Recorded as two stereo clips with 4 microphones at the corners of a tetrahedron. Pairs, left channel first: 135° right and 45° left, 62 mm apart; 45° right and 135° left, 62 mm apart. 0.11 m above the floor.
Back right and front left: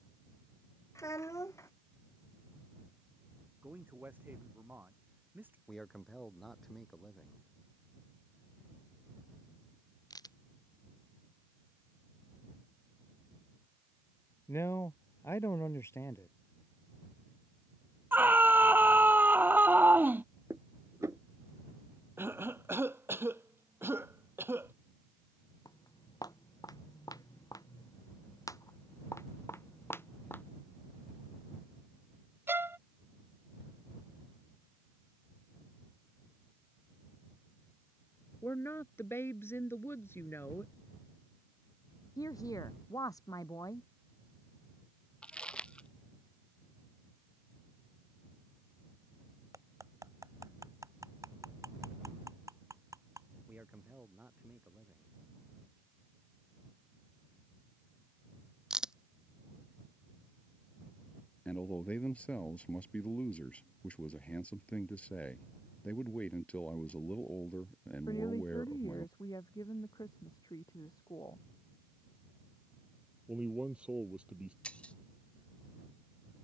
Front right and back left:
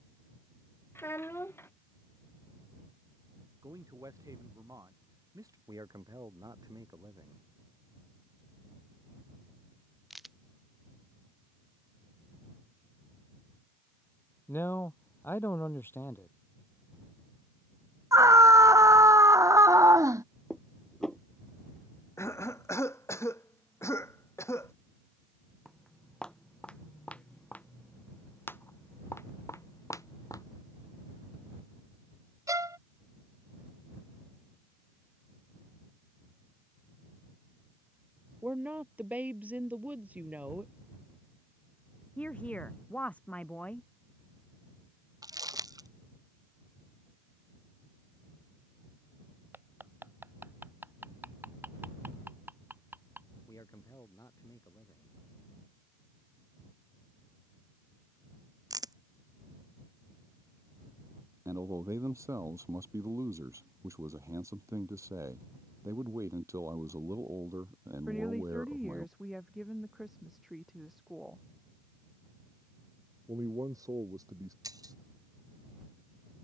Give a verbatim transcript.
Mommy? Going to West Haven, Vermont, Mister We are compelled not to make a living. No, I don't understand it. Ah! We're not the babes in the woods, you know. Here, here. Wasp, my boy. We are compelled not to make a living. And although they themselves must be the losers, which was a handsome thing to say, they would wait until I was a little older and more aware of my... For nearly thirty years, we have given the Christmas tree to the school. Only one soul was to be...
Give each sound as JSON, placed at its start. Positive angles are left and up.
{"t": 0.9, "sound": "a child speaking", "azimuth_deg": -100}
{"t": 3.6, "sound": "a man speaking", "azimuth_deg": 105}
{"t": 5.7, "sound": "a man speaking", "azimuth_deg": 140}
{"t": 10.1, "sound": "a crack", "azimuth_deg": -140}
{"t": 14.5, "sound": "a man speaking", "azimuth_deg": -95}
{"t": 18.1, "sound": "a scream", "azimuth_deg": 100}
{"t": 20.5, "sound": "dishes clattering", "azimuth_deg": 30}
{"t": 22.2, "sound": "a cough", "azimuth_deg": -5}
{"t": 25.6, "sound": "footsteps", "azimuth_deg": -130}
{"t": 32.5, "sound": "a violin", "azimuth_deg": 100}
{"t": 38.4, "sound": "a woman speaking", "azimuth_deg": -170}
{"t": 42.2, "sound": "a woman speaking", "azimuth_deg": -115}
{"t": 45.2, "sound": "crumpling", "azimuth_deg": 150}
{"t": 49.5, "sound": "cutlery clinking", "azimuth_deg": 75}
{"t": 53.5, "sound": "a man speaking", "azimuth_deg": -20}
{"t": 58.7, "sound": "a crack", "azimuth_deg": 125}
{"t": 61.5, "sound": "a man speaking", "azimuth_deg": 160}
{"t": 68.1, "sound": "a woman speaking", "azimuth_deg": -140}
{"t": 73.3, "sound": "a man speaking", "azimuth_deg": 115}
{"t": 74.6, "sound": "breaking glass", "azimuth_deg": 155}